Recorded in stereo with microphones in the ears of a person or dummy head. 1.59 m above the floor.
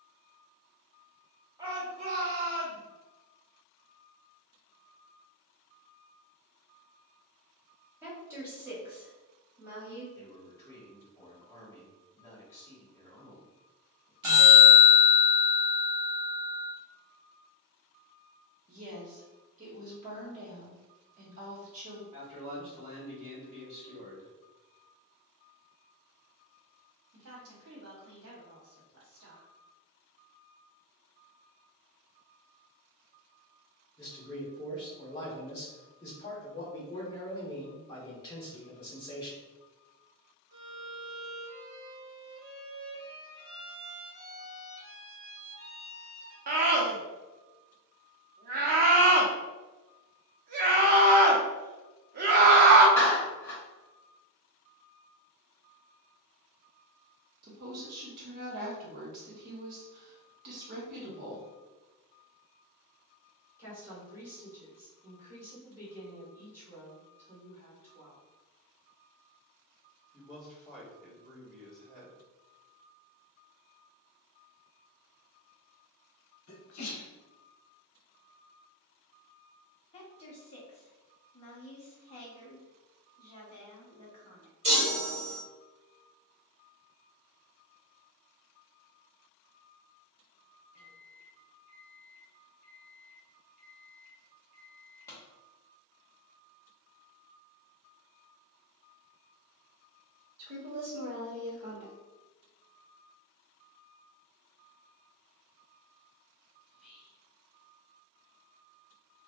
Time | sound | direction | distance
1.6 | a shout | 15° right (ahead or behind) | 1.2 m
8.0 | a woman speaking | 10° right (ahead or behind) | 1.3 m
10.1 | a man speaking | 20° left (ahead or behind) | 1.4 m
14.2 | a bell | 20° right (ahead or behind) | 0.7 m
18.7 | a woman speaking | 35° right (ahead or behind) | 1.2 m
22.1 | a man speaking | 30° right (ahead or behind) | 1.4 m
27.1 | a woman speaking | 75° right (ahead or behind) | 1.0 m
34.0 | a man speaking | 25° left (ahead or behind) | 1.2 m
40.5 | a violin | 80° right | 0.7 m
46.5 | a scream | 50° right (ahead or behind) | 0.6 m
53.0 | a clap | 15° left (ahead or behind) | 0.7 m
57.4 | a woman speaking | 45° right (ahead or behind) | 1.0 m
63.6 | a woman speaking | 10° right (ahead or behind) | 1.1 m
70.1 | a man speaking | 5° left (ahead or behind) | 1.1 m
76.5 | a sneeze | 70° left (ahead or behind) | 0.7 m
79.9 | a woman speaking | 30° left (ahead or behind) | 0.8 m
84.6 | a chime | 30° right (ahead or behind) | 1.6 m
90.8 | a microwave | 5° right (ahead or behind) | 0.9 m
95.1 | a pop | 20° left (ahead or behind) | 1.0 m
100.4 | a woman speaking | 40° right (ahead or behind) | 0.6 m
106.7 | whispering | centre (ahead or behind) | 0.8 m